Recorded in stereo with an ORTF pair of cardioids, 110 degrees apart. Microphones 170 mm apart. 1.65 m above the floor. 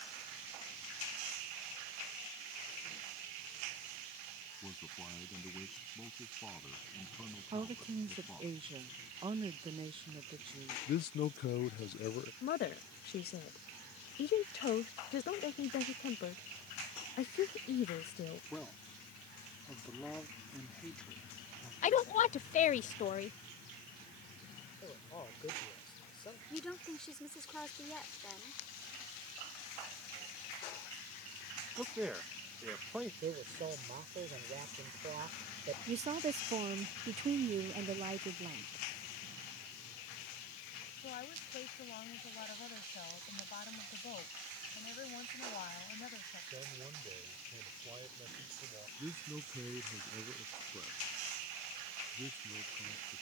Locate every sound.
4.6 s a man speaking: straight ahead
7.5 s a woman speaking: 30° right
10.9 s a man speaking: 65° left
12.4 s a woman speaking: 65° left
18.5 s a man speaking: 5° left
21.8 s a woman speaking: 45° left
24.8 s a man speaking: 25° left
26.5 s a woman speaking: 5° left
31.8 s a man speaking: 5° right
33.2 s a man speaking: 45° right
35.9 s a woman speaking: 40° right
41.0 s a woman speaking: 65° left
46.5 s a man speaking: 30° right
49.0 s a man speaking: 15° right